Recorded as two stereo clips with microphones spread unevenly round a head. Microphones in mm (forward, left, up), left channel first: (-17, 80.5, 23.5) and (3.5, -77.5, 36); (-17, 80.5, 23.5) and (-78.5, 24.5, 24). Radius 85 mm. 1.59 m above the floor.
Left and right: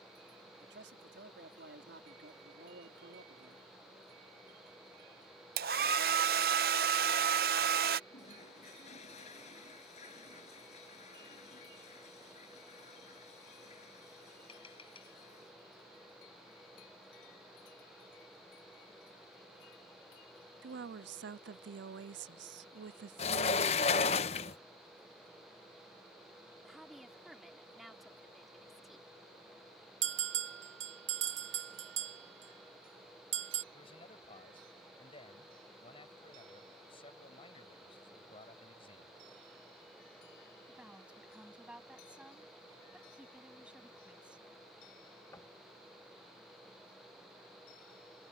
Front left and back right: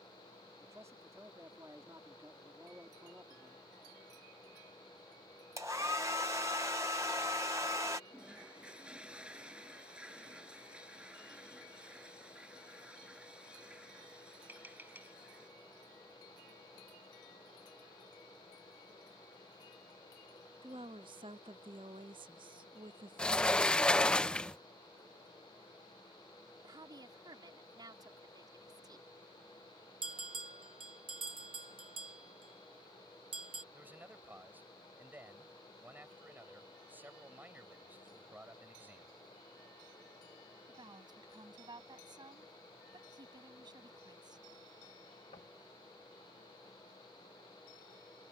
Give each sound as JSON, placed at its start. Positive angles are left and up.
{"t": 0.6, "sound": "a man speaking", "azimuth_deg": -65}
{"t": 5.6, "sound": "a hair dryer", "azimuth_deg": -70}
{"t": 8.1, "sound": "a toilet flushing", "azimuth_deg": 145}
{"t": 14.5, "sound": "tapping", "azimuth_deg": 155}
{"t": 20.6, "sound": "a woman speaking", "azimuth_deg": -90}
{"t": 23.2, "sound": "a sliding door", "azimuth_deg": 110}
{"t": 26.6, "sound": "a woman speaking", "azimuth_deg": -170}
{"t": 30.0, "sound": "a bell", "azimuth_deg": -90}
{"t": 33.7, "sound": "a man speaking", "azimuth_deg": 155}
{"t": 40.7, "sound": "a woman speaking", "azimuth_deg": -165}
{"t": 45.3, "sound": "knocking", "azimuth_deg": 20}